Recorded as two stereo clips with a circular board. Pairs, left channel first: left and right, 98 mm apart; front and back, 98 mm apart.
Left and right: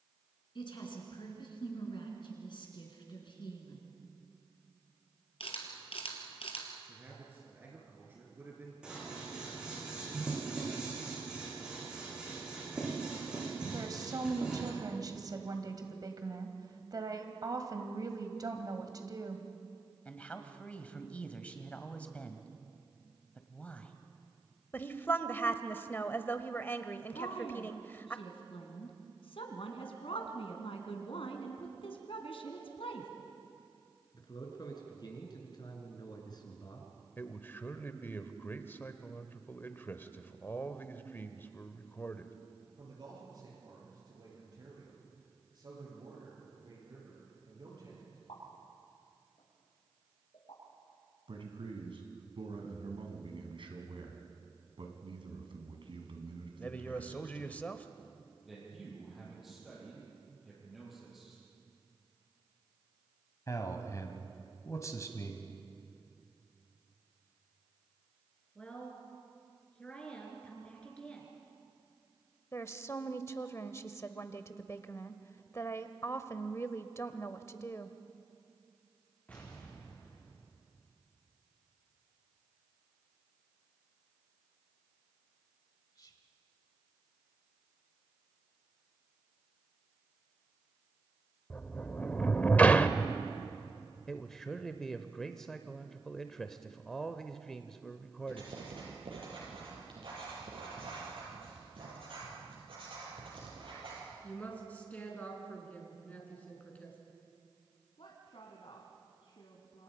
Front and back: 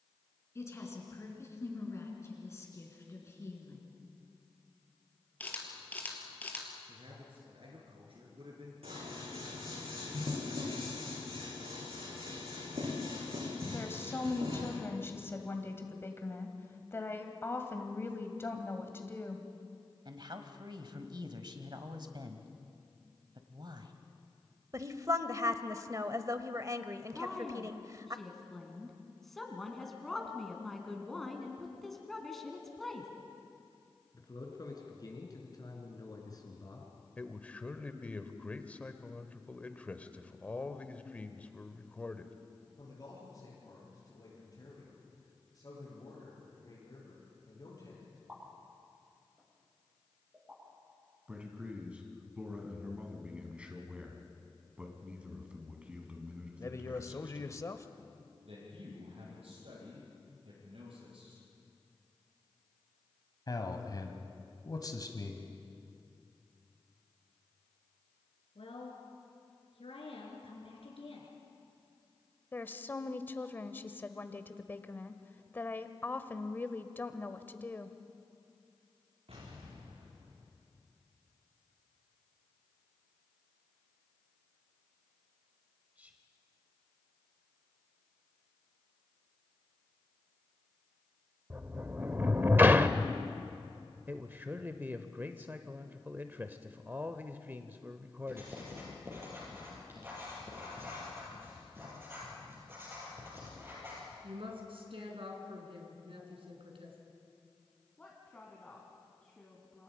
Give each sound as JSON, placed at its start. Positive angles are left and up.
{"t": 0.6, "sound": "a woman speaking", "azimuth_deg": 60, "distance_m": 5.0}
{"t": 5.4, "sound": "a camera shutter", "azimuth_deg": 75, "distance_m": 3.0}
{"t": 6.9, "sound": "a man speaking", "azimuth_deg": -160, "distance_m": 5.0}
{"t": 8.8, "sound": "scissors", "azimuth_deg": -170, "distance_m": 8.5}
{"t": 13.7, "sound": "a woman speaking", "azimuth_deg": -55, "distance_m": 2.0}
{"t": 20.1, "sound": "a man speaking", "azimuth_deg": 160, "distance_m": 1.8}
{"t": 24.7, "sound": "a woman speaking", "azimuth_deg": 150, "distance_m": 1.1}
{"t": 27.1, "sound": "a woman speaking", "azimuth_deg": 90, "distance_m": 3.0}
{"t": 34.1, "sound": "a man speaking", "azimuth_deg": 50, "distance_m": 3.5}
{"t": 37.2, "sound": "a man speaking", "azimuth_deg": 55, "distance_m": 1.2}
{"t": 42.8, "sound": "a man speaking", "azimuth_deg": -50, "distance_m": 9.5}
{"t": 48.3, "sound": "a pop", "azimuth_deg": 105, "distance_m": 8.0}
{"t": 51.3, "sound": "a man speaking", "azimuth_deg": -105, "distance_m": 3.0}
{"t": 56.6, "sound": "a man speaking", "azimuth_deg": 25, "distance_m": 1.1}
{"t": 58.4, "sound": "a man speaking", "azimuth_deg": 180, "distance_m": 10.0}
{"t": 63.5, "sound": "a man speaking", "azimuth_deg": 40, "distance_m": 1.8}
{"t": 68.5, "sound": "a woman speaking", "azimuth_deg": 10, "distance_m": 4.5}
{"t": 72.5, "sound": "a woman speaking", "azimuth_deg": 55, "distance_m": 1.0}
{"t": 79.3, "sound": "an explosion", "azimuth_deg": 165, "distance_m": 5.5}
{"t": 86.0, "sound": "whispering", "azimuth_deg": 110, "distance_m": 1.3}
{"t": 91.5, "sound": "a sliding door", "azimuth_deg": 145, "distance_m": 0.8}
{"t": 94.1, "sound": "a man speaking", "azimuth_deg": 165, "distance_m": 0.9}
{"t": 98.3, "sound": "writing", "azimuth_deg": -115, "distance_m": 8.0}
{"t": 104.2, "sound": "a woman speaking", "azimuth_deg": 165, "distance_m": 3.5}
{"t": 108.0, "sound": "a woman speaking", "azimuth_deg": 80, "distance_m": 2.5}